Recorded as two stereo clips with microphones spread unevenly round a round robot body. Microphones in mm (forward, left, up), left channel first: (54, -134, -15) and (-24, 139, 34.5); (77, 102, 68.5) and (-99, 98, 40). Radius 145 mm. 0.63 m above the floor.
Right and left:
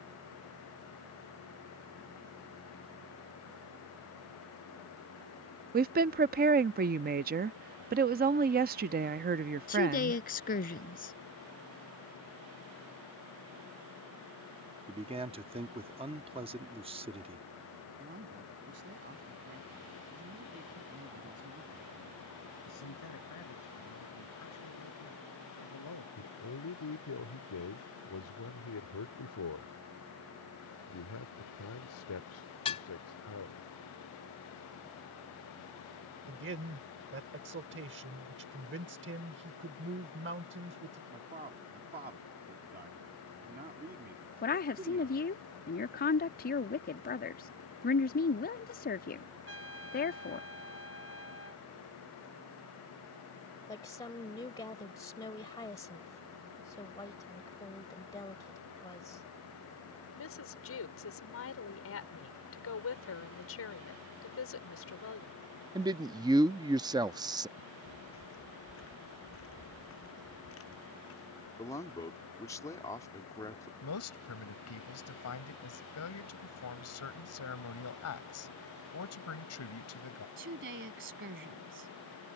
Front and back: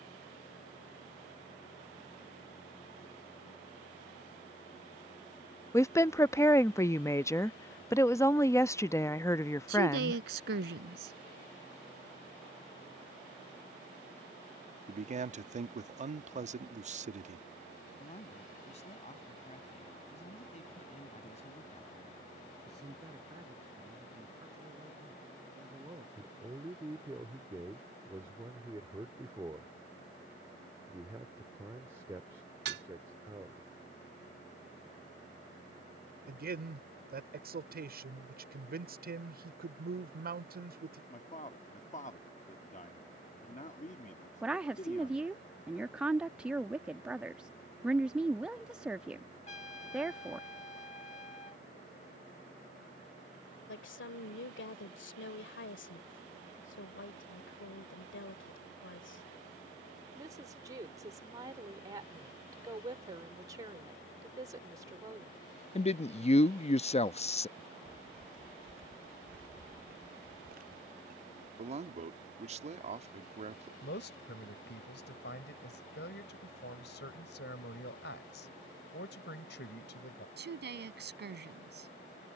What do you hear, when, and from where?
5.7 s a woman speaking: 75° left
9.7 s a woman speaking: 135° right
14.9 s a man speaking: straight behind
18.0 s a man speaking: 50° left
22.6 s a man speaking: 105° right
26.2 s a man speaking: 105° right
32.6 s dishes clattering: 145° right
36.3 s a man speaking: 160° left
41.1 s a man speaking: 45° left
44.4 s a woman speaking: 105° right
49.5 s a trumpet: 55° left
53.7 s a woman speaking: straight ahead
60.1 s a woman speaking: 110° right
65.8 s a man speaking: 25° left
67.6 s footsteps: 125° right; by 71.5 s 120° right
71.6 s a man speaking: 145° right
73.8 s a man speaking: 40° right
80.4 s a woman speaking: 160° left